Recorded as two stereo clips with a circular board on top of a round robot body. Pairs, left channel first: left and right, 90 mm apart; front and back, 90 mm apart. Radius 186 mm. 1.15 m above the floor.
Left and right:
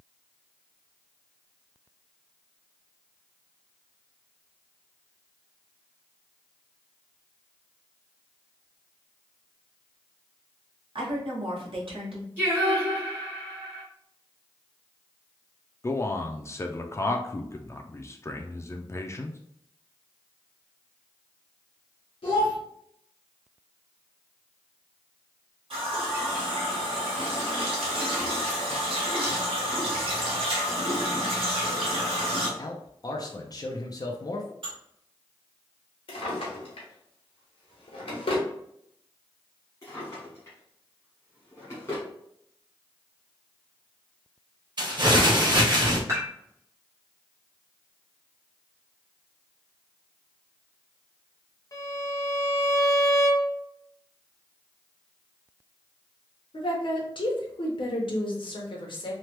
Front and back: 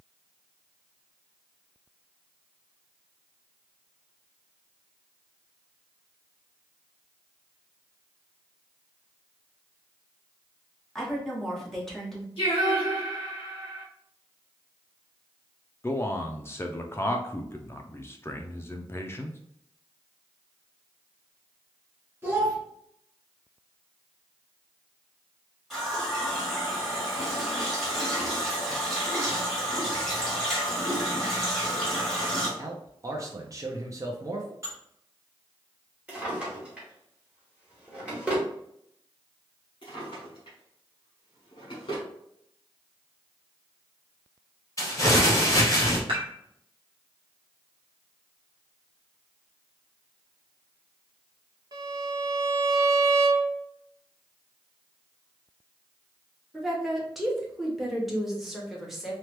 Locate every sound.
10.9 s a woman speaking: 85° right, 1.4 m
12.4 s singing: 20° right, 0.7 m
15.8 s a man speaking: 50° left, 0.5 m
22.2 s a child speaking: 115° left, 0.7 m
25.7 s a running tap: 90° right, 1.5 m
32.6 s a man speaking: 130° left, 0.6 m
34.6 s dishes clattering: 120° right, 1.0 m
36.1 s a drawer: 100° left, 1.1 m
39.8 s a drawer: 35° left, 0.9 m
44.8 s crumpling: 55° right, 1.3 m
46.1 s dishes clattering: 145° right, 0.6 m
51.7 s a violin: 140° left, 0.8 m
56.5 s a woman speaking: 95° left, 1.0 m